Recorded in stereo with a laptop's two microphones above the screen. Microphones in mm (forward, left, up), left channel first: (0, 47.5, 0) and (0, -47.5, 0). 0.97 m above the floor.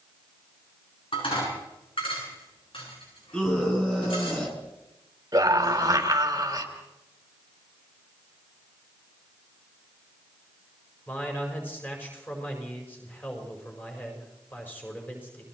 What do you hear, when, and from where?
1.1 s dishes clattering: 65° left (ahead or behind), 7 m
3.3 s a scream: 10° left (ahead or behind), 8.5 m
5.3 s a scream: 40° right (ahead or behind), 4 m
11.1 s a man speaking: 20° left (ahead or behind), 5 m